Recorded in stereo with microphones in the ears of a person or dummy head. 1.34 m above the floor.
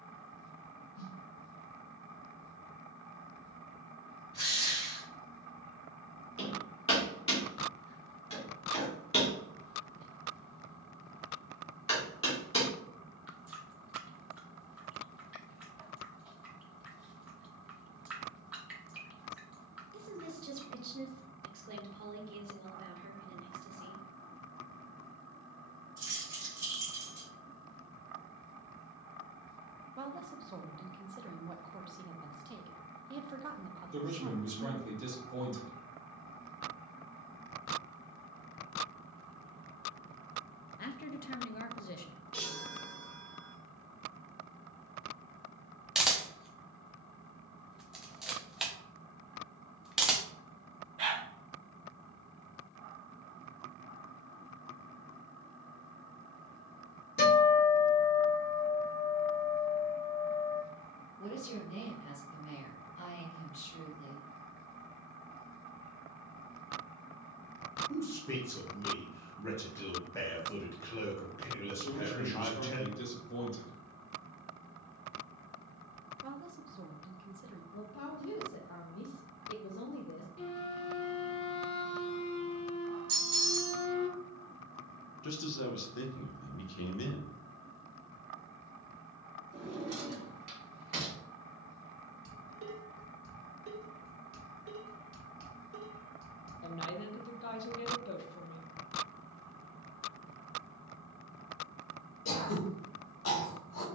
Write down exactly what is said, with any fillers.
Isn't this just richness? Exclaimed Polly, gazing all about her in an ecstasy. While thus absorbed in considering what course he had best take, he had forgotten the puppy's The Richmond was frankly disappointed. After determining our position, "What is your name?" asked the mayor, eyeing him shrewdly. Who speaks of me, wretched little barefooted clerk of penniless the parish, I tell you? Disappointed. While thus absorbed in considering... "Le pardieu," said Aramis. "It was only this." Just as I was thinking of them, he came in. And neither did the Kaiser get a boat for me.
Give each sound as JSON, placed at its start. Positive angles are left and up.
{"t": 0.9, "sound": "a snare drum", "side_deg": 50, "distance_m": 2.0}
{"t": 4.3, "sound": "a drill", "side_deg": 25, "distance_m": 2.5}
{"t": 6.4, "sound": "hammering", "side_deg": 25, "distance_m": 1.9}
{"t": 13.3, "sound": "a running tap", "side_deg": -10, "distance_m": 0.9}
{"t": 19.9, "sound": "a woman speaking", "side_deg": -55, "distance_m": 1.5}
{"t": 26.0, "sound": "keys jangling", "side_deg": -20, "distance_m": 2.0}
{"t": 30.0, "sound": "a woman speaking", "side_deg": -25, "distance_m": 0.7}
{"t": 33.9, "sound": "a man speaking", "side_deg": -40, "distance_m": 1.8}
{"t": 40.8, "sound": "a man speaking", "side_deg": 40, "distance_m": 0.5}
{"t": 42.3, "sound": "a chime", "side_deg": 5, "distance_m": 1.1}
{"t": 46.0, "sound": "a camera shutter", "side_deg": -5, "distance_m": 0.8}
{"t": 51.0, "sound": "a dog barking", "side_deg": -30, "distance_m": 1.1}
{"t": 57.2, "sound": "a guitar", "side_deg": 50, "distance_m": 2.0}
{"t": 61.2, "sound": "a woman speaking", "side_deg": 30, "distance_m": 1.3}
{"t": 67.9, "sound": "a man speaking", "side_deg": 15, "distance_m": 1.2}
{"t": 71.8, "sound": "a man speaking", "side_deg": 35, "distance_m": 2.0}
{"t": 76.2, "sound": "a woman speaking", "side_deg": -45, "distance_m": 0.6}
{"t": 77.7, "sound": "a woman speaking", "side_deg": 75, "distance_m": 0.7}
{"t": 80.4, "sound": "a flute", "side_deg": 25, "distance_m": 0.6}
{"t": 83.1, "sound": "a bell", "side_deg": -55, "distance_m": 1.9}
{"t": 85.2, "sound": "a man speaking", "side_deg": 75, "distance_m": 0.9}
{"t": 89.5, "sound": "a drawer", "side_deg": -50, "distance_m": 2.5}
{"t": 92.2, "sound": "dishes clattering", "side_deg": -65, "distance_m": 1.4}
{"t": 96.6, "sound": "a woman speaking", "side_deg": 60, "distance_m": 0.6}
{"t": 102.2, "sound": "throat clearing", "side_deg": 70, "distance_m": 1.4}